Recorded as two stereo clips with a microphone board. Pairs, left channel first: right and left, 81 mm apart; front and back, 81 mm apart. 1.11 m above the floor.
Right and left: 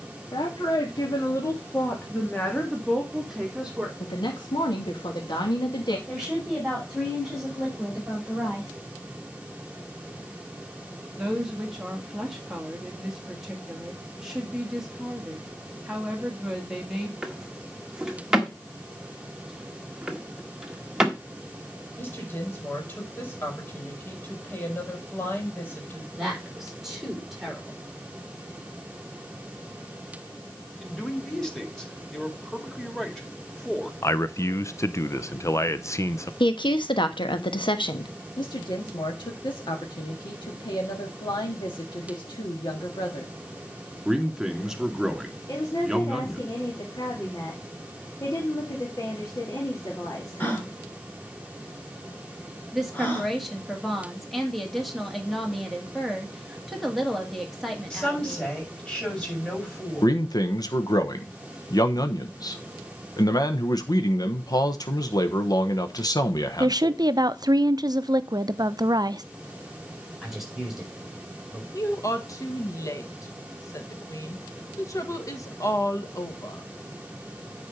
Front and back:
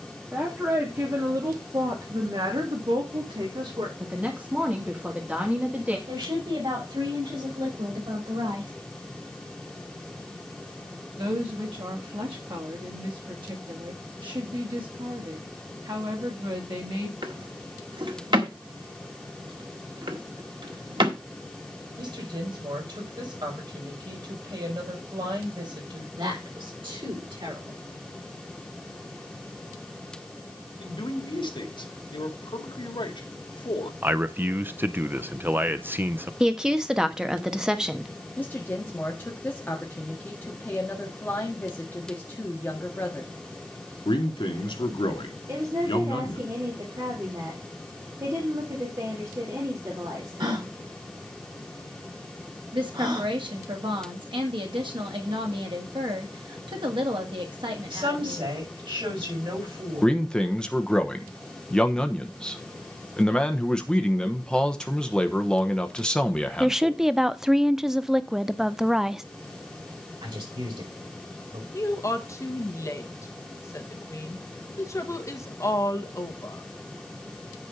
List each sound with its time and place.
0.3 s a woman speaking: 115° right, 2.5 m; by 3.9 s 170° left, 3 m
4.0 s a woman speaking: 110° right, 1.8 m
6.1 s a woman speaking: 175° left, 4.5 m
11.2 s a woman speaking: 175° left, 2 m
17.2 s a drawer: 170° left, 1.5 m
22.0 s a woman speaking: 155° right, 4.5 m
26.2 s a woman speaking: 175° left, 4.5 m
30.8 s a man speaking: 5° right, 2 m
34.0 s a man speaking: 125° right, 0.5 m
36.4 s a woman speaking: 100° right, 1.2 m
38.4 s a woman speaking: 70° right, 1.6 m
44.0 s a man speaking: 5° left, 2 m
45.5 s a woman speaking: 140° right, 2.5 m
50.4 s a gasp: 160° right, 3 m
52.7 s a woman speaking: straight behind, 1.8 m
57.9 s a woman speaking: 170° right, 6.5 m
60.0 s a man speaking: 80° right, 1.1 m
66.6 s a woman speaking: 95° left, 0.6 m
70.2 s a man speaking: 175° left, 5 m
71.7 s a woman speaking: 50° right, 1.4 m